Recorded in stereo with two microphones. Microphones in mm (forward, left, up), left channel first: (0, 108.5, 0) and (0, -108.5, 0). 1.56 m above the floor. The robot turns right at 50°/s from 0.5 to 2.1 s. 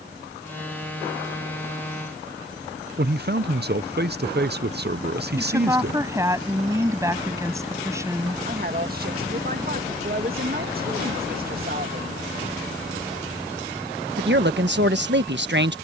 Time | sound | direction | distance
3.0 | a man speaking | 50° right (ahead or behind) | ?
5.4 | a woman speaking | 15° right (ahead or behind) | ?
8.4 | a woman speaking | 45° right (ahead or behind) | ?
14.2 | a man speaking | 55° right (ahead or behind) | ?